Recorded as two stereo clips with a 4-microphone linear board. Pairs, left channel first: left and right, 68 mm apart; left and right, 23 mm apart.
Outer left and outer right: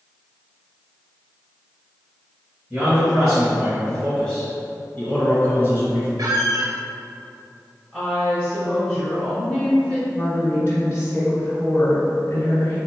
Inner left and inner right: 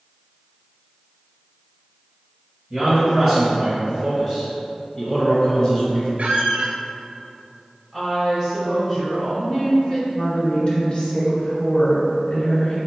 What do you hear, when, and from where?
2.7 s a man speaking: 10° right (ahead or behind), 1.8 m; by 6.1 s 40° left (ahead or behind), 1.5 m
6.2 s a squeak: 75° right (ahead or behind), 0.6 m
7.9 s a woman speaking: centre (ahead or behind), 1.5 m
10.2 s a woman speaking: 30° left (ahead or behind), 1.2 m